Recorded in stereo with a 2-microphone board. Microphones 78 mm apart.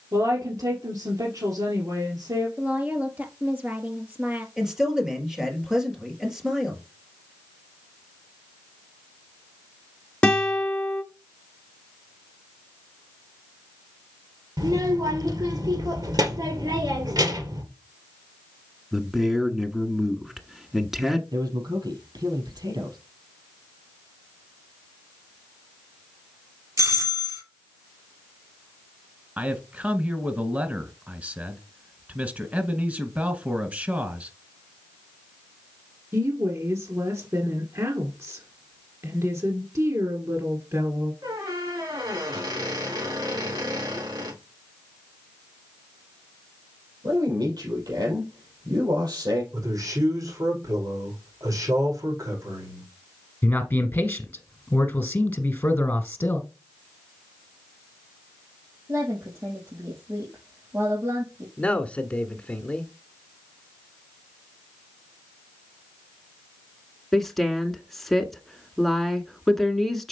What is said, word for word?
Well, I can take them some victuals anyway and say if... The lawyer looked up from his writing and smiled. And still the men chatted pleasantly and smiled. No one, because people don't lay eggs. The bear never moved, and Tad... There was Mukoki peeling potatoes. I have come here with a letter, I said, to Mister Ebenezer Balfour of Shaw's. He weighs less than an ounce and is a dear little fellow. When we meet you again, you lost Saint... With her shoes for a pillow, a shawl for covering. Do not be impatient, or it will seem to be further off still. Levin pretended to be asleep, while Oblonsky... No, said David faintly. They stand, sit, lie, with their knees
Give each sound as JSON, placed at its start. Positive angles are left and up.
{"t": 0.1, "sound": "a woman speaking", "side_deg": -55, "distance_m": 2.0}
{"t": 2.6, "sound": "a woman speaking", "side_deg": -25, "distance_m": 2.5}
{"t": 4.6, "sound": "a man speaking", "side_deg": -5, "distance_m": 3.0}
{"t": 10.2, "sound": "a guitar", "side_deg": 15, "distance_m": 1.5}
{"t": 14.6, "sound": "a child speaking", "side_deg": -65, "distance_m": 2.0}
{"t": 18.9, "sound": "a man speaking", "side_deg": -5, "distance_m": 1.1}
{"t": 21.3, "sound": "a man speaking", "side_deg": -70, "distance_m": 4.0}
{"t": 26.8, "sound": "a doorbell", "side_deg": -50, "distance_m": 3.0}
{"t": 29.4, "sound": "a man speaking", "side_deg": -20, "distance_m": 1.2}
{"t": 36.1, "sound": "a woman speaking", "side_deg": -45, "distance_m": 2.0}
{"t": 41.2, "sound": "a squeak", "side_deg": -70, "distance_m": 4.0}
{"t": 47.0, "sound": "a man speaking", "side_deg": -65, "distance_m": 3.5}
{"t": 49.5, "sound": "a man speaking", "side_deg": -55, "distance_m": 5.0}
{"t": 53.4, "sound": "a man speaking", "side_deg": 30, "distance_m": 1.3}
{"t": 58.9, "sound": "a woman speaking", "side_deg": -40, "distance_m": 3.5}
{"t": 61.6, "sound": "a man speaking", "side_deg": 20, "distance_m": 1.2}
{"t": 67.1, "sound": "a woman speaking", "side_deg": 5, "distance_m": 1.4}